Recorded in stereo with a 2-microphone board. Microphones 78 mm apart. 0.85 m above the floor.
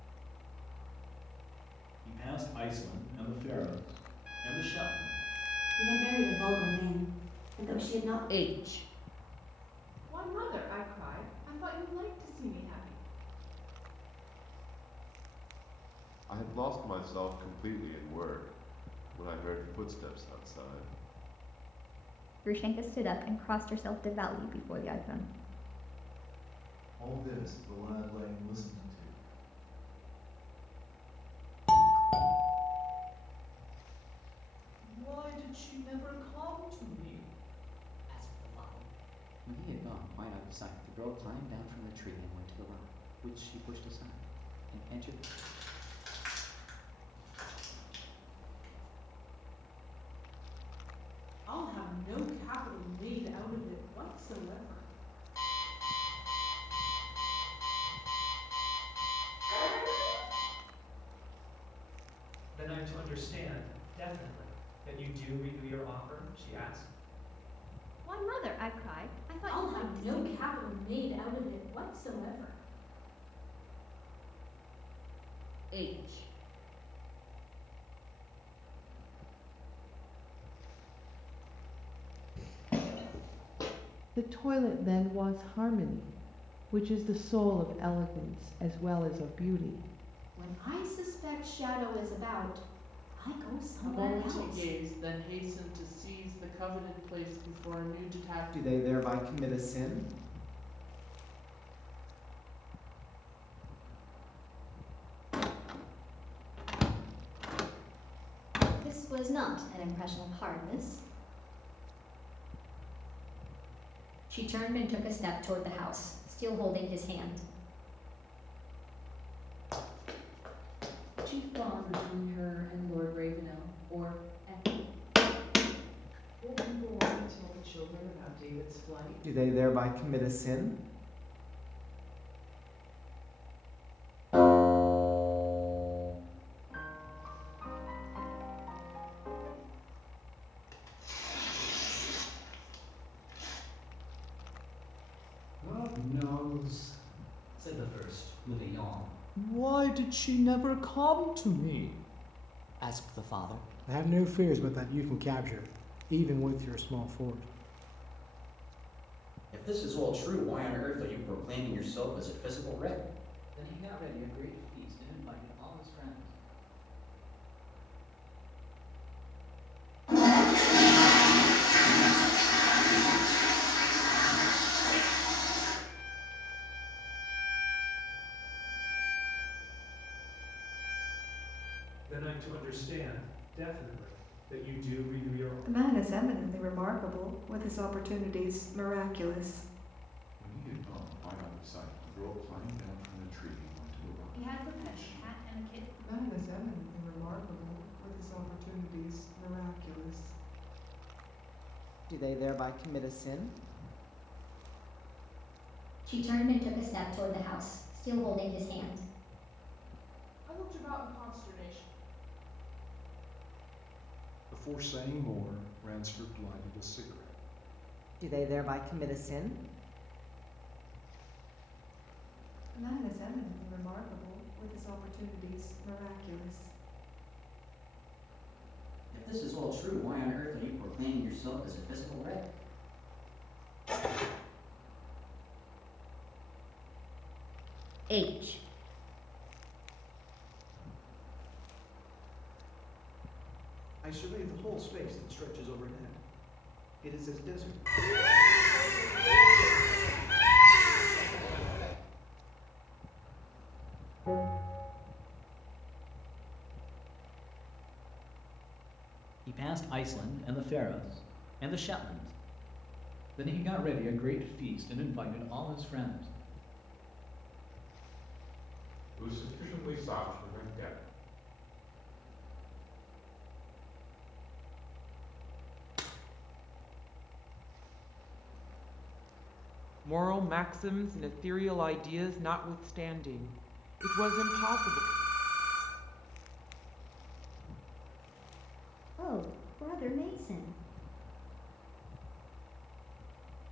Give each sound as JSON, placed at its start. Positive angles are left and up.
{"t": 2.0, "sound": "a man speaking", "side_deg": -10, "distance_m": 4.5}
{"t": 4.3, "sound": "a violin", "side_deg": -10, "distance_m": 0.5}
{"t": 5.8, "sound": "a woman speaking", "side_deg": -20, "distance_m": 2.0}
{"t": 8.3, "sound": "a woman speaking", "side_deg": 45, "distance_m": 0.8}
{"t": 10.1, "sound": "a woman speaking", "side_deg": -65, "distance_m": 2.5}
{"t": 16.3, "sound": "a man speaking", "side_deg": 65, "distance_m": 1.1}
{"t": 22.4, "sound": "a woman speaking", "side_deg": 25, "distance_m": 0.7}
{"t": 27.0, "sound": "a man speaking", "side_deg": -60, "distance_m": 4.5}
{"t": 31.7, "sound": "a doorbell", "side_deg": 15, "distance_m": 1.1}
{"t": 34.8, "sound": "a man speaking", "side_deg": 5, "distance_m": 4.5}
{"t": 39.5, "sound": "a man speaking", "side_deg": -70, "distance_m": 1.2}
{"t": 45.2, "sound": "crumpling", "side_deg": 0, "distance_m": 4.0}
{"t": 51.5, "sound": "a woman speaking", "side_deg": 65, "distance_m": 4.0}
{"t": 55.4, "sound": "an alarm clock", "side_deg": 50, "distance_m": 2.0}
{"t": 59.5, "sound": "a squeak", "side_deg": -40, "distance_m": 4.0}
{"t": 62.5, "sound": "a man speaking", "side_deg": 10, "distance_m": 4.0}
{"t": 68.1, "sound": "a woman speaking", "side_deg": -10, "distance_m": 1.1}
{"t": 69.5, "sound": "a woman speaking", "side_deg": 75, "distance_m": 2.5}
{"t": 75.7, "sound": "a woman speaking", "side_deg": -50, "distance_m": 1.0}
{"t": 82.4, "sound": "footsteps", "side_deg": -10, "distance_m": 0.9}
{"t": 84.2, "sound": "a woman speaking", "side_deg": -10, "distance_m": 0.6}
{"t": 90.4, "sound": "a woman speaking", "side_deg": -65, "distance_m": 2.0}
{"t": 93.8, "sound": "a woman speaking", "side_deg": -65, "distance_m": 1.3}
{"t": 98.5, "sound": "a man speaking", "side_deg": -5, "distance_m": 1.4}
{"t": 105.3, "sound": "a door slam", "side_deg": -5, "distance_m": 0.5}
{"t": 108.8, "sound": "a woman speaking", "side_deg": -10, "distance_m": 1.8}
{"t": 114.3, "sound": "a woman speaking", "side_deg": -30, "distance_m": 1.7}
{"t": 119.7, "sound": "running footsteps", "side_deg": 0, "distance_m": 3.0}
{"t": 121.2, "sound": "a woman speaking", "side_deg": -55, "distance_m": 4.5}
{"t": 124.7, "sound": "hammering", "side_deg": 0, "distance_m": 0.7}
{"t": 126.4, "sound": "a woman speaking", "side_deg": 5, "distance_m": 2.5}
{"t": 129.2, "sound": "a man speaking", "side_deg": -30, "distance_m": 0.9}
{"t": 134.3, "sound": "a guitar", "side_deg": -15, "distance_m": 3.5}
{"t": 136.7, "sound": "a piano", "side_deg": -5, "distance_m": 1.1}
{"t": 140.7, "sound": "tearing paper", "side_deg": 45, "distance_m": 1.1}
{"t": 145.6, "sound": "a man speaking", "side_deg": 80, "distance_m": 3.0}
{"t": 149.4, "sound": "a man speaking", "side_deg": 60, "distance_m": 0.6}
{"t": 153.9, "sound": "a man speaking", "side_deg": -40, "distance_m": 0.5}
{"t": 159.5, "sound": "a man speaking", "side_deg": 0, "distance_m": 3.5}
{"t": 163.6, "sound": "a man speaking", "side_deg": -65, "distance_m": 3.5}
{"t": 170.1, "sound": "a toilet flushing", "side_deg": 65, "distance_m": 2.5}
{"t": 175.9, "sound": "a violin", "side_deg": 15, "distance_m": 3.0}
{"t": 182.1, "sound": "a man speaking", "side_deg": -40, "distance_m": 3.0}
{"t": 185.7, "sound": "a woman speaking", "side_deg": -25, "distance_m": 1.4}
{"t": 190.4, "sound": "a man speaking", "side_deg": 15, "distance_m": 1.9}
{"t": 194.3, "sound": "a woman speaking", "side_deg": 20, "distance_m": 2.0}
{"t": 196.0, "sound": "a woman speaking", "side_deg": 60, "distance_m": 1.6}
{"t": 202.1, "sound": "a man speaking", "side_deg": 65, "distance_m": 0.6}
{"t": 206.1, "sound": "a woman speaking", "side_deg": 55, "distance_m": 1.6}
{"t": 210.5, "sound": "a woman speaking", "side_deg": -15, "distance_m": 2.5}
{"t": 214.5, "sound": "a man speaking", "side_deg": 40, "distance_m": 1.2}
{"t": 218.2, "sound": "a man speaking", "side_deg": -35, "distance_m": 0.7}
{"t": 222.7, "sound": "a woman speaking", "side_deg": 55, "distance_m": 1.9}
{"t": 229.1, "sound": "a man speaking", "side_deg": -50, "distance_m": 5.0}
{"t": 233.9, "sound": "tearing paper", "side_deg": 15, "distance_m": 0.8}
{"t": 238.1, "sound": "a woman speaking", "side_deg": -25, "distance_m": 0.7}
{"t": 244.0, "sound": "a man speaking", "side_deg": 0, "distance_m": 3.0}
{"t": 247.9, "sound": "a bird", "side_deg": 35, "distance_m": 0.6}
{"t": 254.3, "sound": "a bell", "side_deg": 20, "distance_m": 3.5}
{"t": 259.5, "sound": "a man speaking", "side_deg": -5, "distance_m": 0.8}
{"t": 263.4, "sound": "a man speaking", "side_deg": -15, "distance_m": 1.3}
{"t": 269.2, "sound": "a man speaking", "side_deg": 60, "distance_m": 3.5}
{"t": 276.0, "sound": "a dropped coin", "side_deg": -65, "distance_m": 0.8}
{"t": 280.1, "sound": "a woman speaking", "side_deg": -10, "distance_m": 0.5}
{"t": 284.0, "sound": "a phone ringing", "side_deg": -30, "distance_m": 2.5}
{"t": 289.2, "sound": "a woman speaking", "side_deg": 25, "distance_m": 0.7}